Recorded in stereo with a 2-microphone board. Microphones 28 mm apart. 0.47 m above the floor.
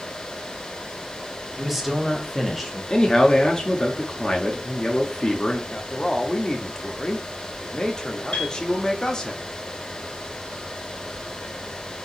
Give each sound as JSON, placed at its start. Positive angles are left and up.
{"t": 1.6, "sound": "a man speaking", "side_deg": -5, "distance_m": 1.1}
{"t": 2.9, "sound": "a man speaking", "side_deg": 25, "distance_m": 0.8}
{"t": 5.7, "sound": "a man speaking", "side_deg": 20, "distance_m": 0.7}
{"t": 8.3, "sound": "a piano", "side_deg": 45, "distance_m": 2.0}